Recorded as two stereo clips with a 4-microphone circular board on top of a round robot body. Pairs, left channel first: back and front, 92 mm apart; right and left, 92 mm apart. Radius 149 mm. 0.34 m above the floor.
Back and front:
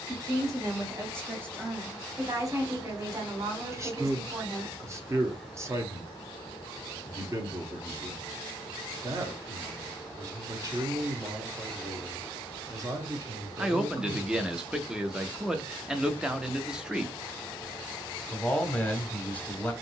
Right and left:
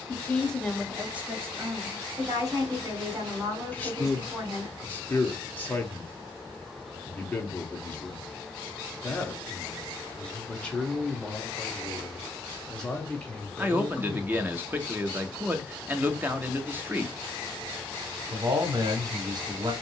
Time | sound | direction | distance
0.1 | a woman speaking | 30° right | 1.3 m
2.2 | a woman speaking | 50° left | 1.9 m
3.7 | a man speaking | 30° right | 1.1 m
9.0 | a man speaking | 15° right | 1.1 m
13.6 | a man speaking | 70° left | 0.8 m
18.3 | a man speaking | 110° left | 1.2 m